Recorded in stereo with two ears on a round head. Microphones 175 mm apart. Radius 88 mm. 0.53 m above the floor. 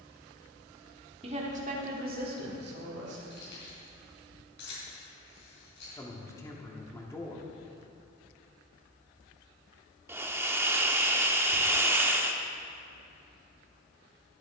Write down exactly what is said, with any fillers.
He had expected resistance or listened. Someone was tampering with my door.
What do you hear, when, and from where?
1.2 s a woman speaking: 30° right (ahead or behind), 1.4 m; by 3.2 s 60° right (ahead or behind), 2 m
3.3 s keys jangling: 60° left (ahead or behind), 4 m
6.0 s a man speaking: 15° left (ahead or behind), 1.2 m
10.1 s a hiss: 10° right (ahead or behind), 0.7 m